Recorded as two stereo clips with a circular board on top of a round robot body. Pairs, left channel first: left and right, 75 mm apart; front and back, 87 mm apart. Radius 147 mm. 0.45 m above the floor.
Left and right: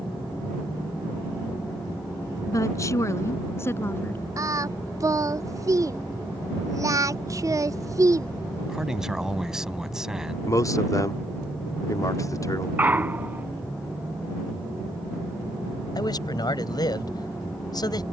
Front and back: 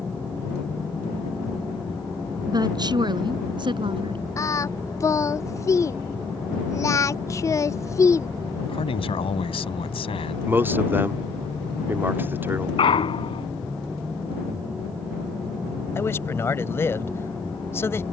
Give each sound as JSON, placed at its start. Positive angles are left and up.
{"t": 2.5, "sound": "a woman speaking", "azimuth_deg": 135}
{"t": 4.4, "sound": "singing", "azimuth_deg": -50}
{"t": 8.7, "sound": "a man speaking", "azimuth_deg": -10}
{"t": 10.5, "sound": "a man speaking", "azimuth_deg": 115}
{"t": 12.8, "sound": "a clunk", "azimuth_deg": -25}
{"t": 15.9, "sound": "a man speaking", "azimuth_deg": 60}